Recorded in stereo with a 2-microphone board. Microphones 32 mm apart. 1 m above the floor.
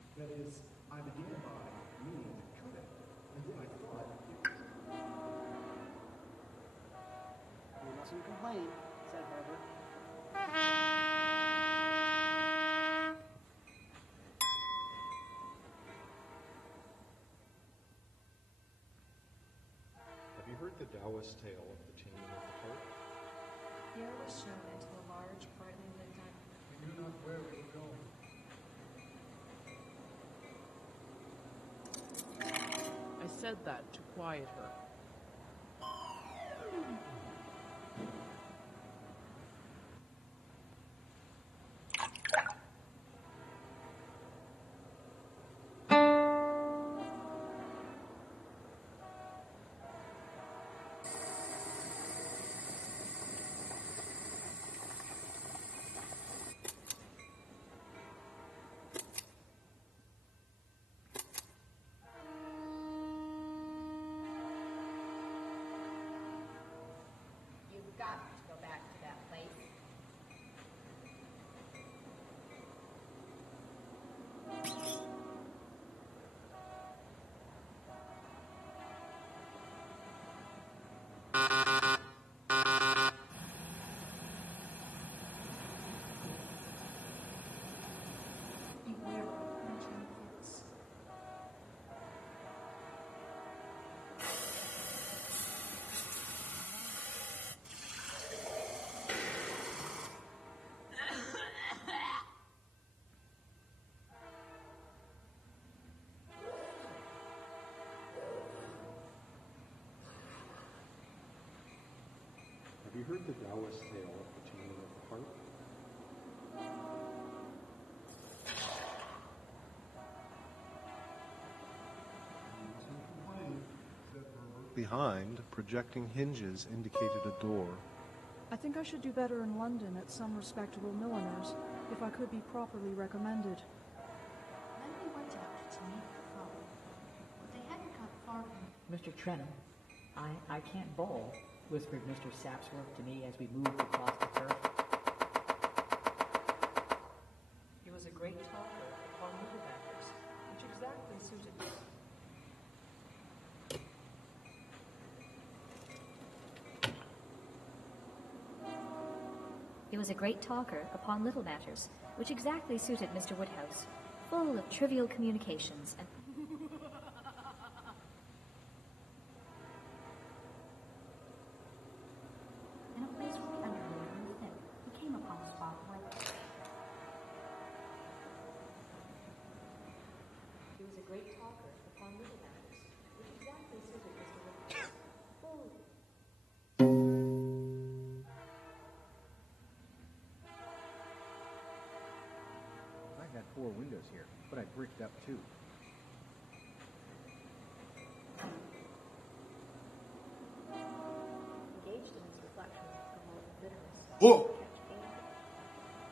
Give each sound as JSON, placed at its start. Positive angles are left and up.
{"t": 0.1, "sound": "a man speaking", "side_deg": 80, "distance_m": 8.0}
{"t": 4.4, "sound": "a pop", "side_deg": -65, "distance_m": 1.7}
{"t": 7.8, "sound": "a man speaking", "side_deg": -30, "distance_m": 2.0}
{"t": 10.3, "sound": "a trumpet", "side_deg": 45, "distance_m": 0.5}
{"t": 14.4, "sound": "a clink", "side_deg": 85, "distance_m": 1.2}
{"t": 20.4, "sound": "a man speaking", "side_deg": 60, "distance_m": 2.5}
{"t": 23.9, "sound": "a woman speaking", "side_deg": -15, "distance_m": 3.5}
{"t": 26.7, "sound": "a man speaking", "side_deg": 70, "distance_m": 5.0}
{"t": 31.9, "sound": "a dropped coin", "side_deg": 70, "distance_m": 2.0}
{"t": 33.2, "sound": "a woman speaking", "side_deg": -40, "distance_m": 0.7}
{"t": 35.8, "sound": "crushing", "side_deg": -15, "distance_m": 3.5}
{"t": 41.9, "sound": "dripping", "side_deg": -50, "distance_m": 0.6}
{"t": 45.9, "sound": "a guitar", "side_deg": 10, "distance_m": 1.2}
{"t": 51.0, "sound": "boiling", "side_deg": -55, "distance_m": 0.9}
{"t": 56.6, "sound": "a camera shutter", "side_deg": 75, "distance_m": 1.5}
{"t": 62.2, "sound": "a violin", "side_deg": -40, "distance_m": 1.3}
{"t": 67.7, "sound": "a woman speaking", "side_deg": -40, "distance_m": 4.0}
{"t": 74.6, "sound": "a clunk", "side_deg": -40, "distance_m": 0.8}
{"t": 81.3, "sound": "an alarm clock", "side_deg": -55, "distance_m": 1.0}
{"t": 83.3, "sound": "ticking", "side_deg": -65, "distance_m": 2.5}
{"t": 88.8, "sound": "a woman speaking", "side_deg": 45, "distance_m": 6.5}
{"t": 94.2, "sound": "breathing", "side_deg": 80, "distance_m": 1.0}
{"t": 97.7, "sound": "a running tap", "side_deg": -20, "distance_m": 6.5}
{"t": 99.1, "sound": "an explosion", "side_deg": 50, "distance_m": 3.5}
{"t": 100.9, "sound": "a cough", "side_deg": 20, "distance_m": 1.9}
{"t": 106.4, "sound": "a zipper", "side_deg": 65, "distance_m": 4.0}
{"t": 112.8, "sound": "a man speaking", "side_deg": 85, "distance_m": 2.0}
{"t": 118.1, "sound": "a splash", "side_deg": 85, "distance_m": 7.5}
{"t": 122.5, "sound": "a man speaking", "side_deg": 70, "distance_m": 8.0}
{"t": 124.8, "sound": "a man speaking", "side_deg": -30, "distance_m": 0.5}
{"t": 127.0, "sound": "a guitar", "side_deg": 45, "distance_m": 2.5}
{"t": 128.5, "sound": "a woman speaking", "side_deg": 10, "distance_m": 0.5}
{"t": 134.8, "sound": "a woman speaking", "side_deg": 10, "distance_m": 7.5}
{"t": 138.9, "sound": "a man speaking", "side_deg": 65, "distance_m": 1.8}
{"t": 143.7, "sound": "chopping", "side_deg": -10, "distance_m": 1.0}
{"t": 147.8, "sound": "a woman speaking", "side_deg": 80, "distance_m": 4.5}
{"t": 151.6, "sound": "a snare drum", "side_deg": -50, "distance_m": 6.5}
{"t": 153.7, "sound": "a drawer", "side_deg": 10, "distance_m": 0.7}
{"t": 159.9, "sound": "a woman speaking", "side_deg": 55, "distance_m": 1.3}
{"t": 166.2, "sound": "laughter", "side_deg": -65, "distance_m": 2.5}
{"t": 172.9, "sound": "a woman speaking", "side_deg": -65, "distance_m": 7.0}
{"t": 176.1, "sound": "crumpling", "side_deg": 45, "distance_m": 4.5}
{"t": 180.8, "sound": "a woman speaking", "side_deg": 5, "distance_m": 4.0}
{"t": 184.7, "sound": "a cough", "side_deg": -30, "distance_m": 0.8}
{"t": 186.8, "sound": "a piano", "side_deg": 40, "distance_m": 0.9}
{"t": 193.2, "sound": "a man speaking", "side_deg": 70, "distance_m": 0.8}
{"t": 198.3, "sound": "a microwave", "side_deg": -75, "distance_m": 3.5}
{"t": 201.7, "sound": "a woman speaking", "side_deg": -70, "distance_m": 3.0}
{"t": 204.2, "sound": "a shout", "side_deg": 70, "distance_m": 0.5}